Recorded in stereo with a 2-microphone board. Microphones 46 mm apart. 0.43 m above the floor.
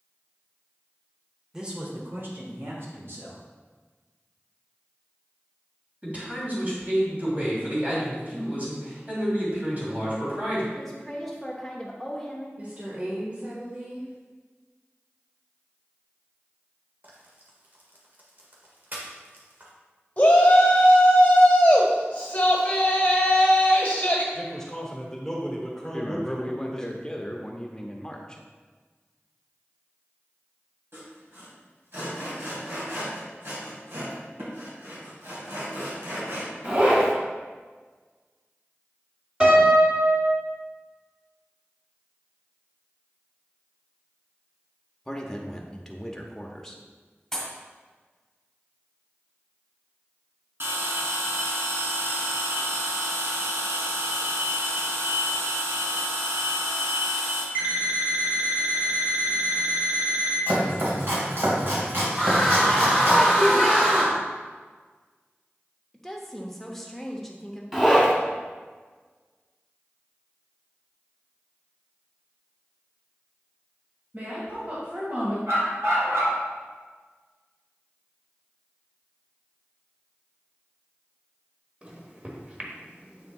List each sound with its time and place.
1.5 s a man speaking: 10° right (ahead or behind), 1.2 m; by 3.4 s 70° right (ahead or behind), 3 m
6.0 s a man speaking: 35° right (ahead or behind), 2.5 m
10.8 s a woman speaking: 5° left (ahead or behind), 0.8 m
12.6 s a woman speaking: 30° right (ahead or behind), 1.4 m
17.0 s frying: 40° right (ahead or behind), 1.5 m
20.2 s a shout: 30° left (ahead or behind), 1.8 m
24.3 s a man speaking: 10° left (ahead or behind), 1.3 m
25.9 s a man speaking: 20° left (ahead or behind), 0.7 m
30.9 s sawing: 55° right (ahead or behind), 2.5 m
36.6 s a zipper: 35° right (ahead or behind), 1.8 m
39.4 s a piano: 25° right (ahead or behind), 2 m
45.0 s a man speaking: 10° left (ahead or behind), 0.8 m
47.3 s a pop: 5° left (ahead or behind), 1.7 m
50.6 s a bell: 60° right (ahead or behind), 1.4 m
57.5 s an alarm clock: 40° right (ahead or behind), 2 m
60.5 s chopping: 60° right (ahead or behind), 2.5 m
62.1 s a scream: 30° right (ahead or behind), 2 m
65.9 s a woman speaking: 10° left (ahead or behind), 0.9 m
67.7 s a zipper: 10° right (ahead or behind), 1.5 m
74.1 s a woman speaking: 30° right (ahead or behind), 1.8 m
75.5 s a dog barking: 80° right, 2.5 m
81.8 s a microwave: 25° right (ahead or behind), 1.1 m